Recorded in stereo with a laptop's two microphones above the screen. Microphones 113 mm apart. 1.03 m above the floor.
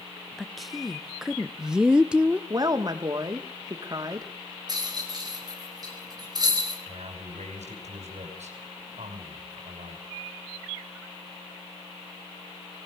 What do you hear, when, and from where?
0.4 s a woman speaking: centre (ahead or behind), 1.3 m; by 2.4 s 10° right (ahead or behind), 0.8 m
2.5 s a woman speaking: 35° right (ahead or behind), 2.5 m
4.7 s a rattle: 35° right (ahead or behind), 3.5 m
6.9 s a man speaking: 80° right, 6 m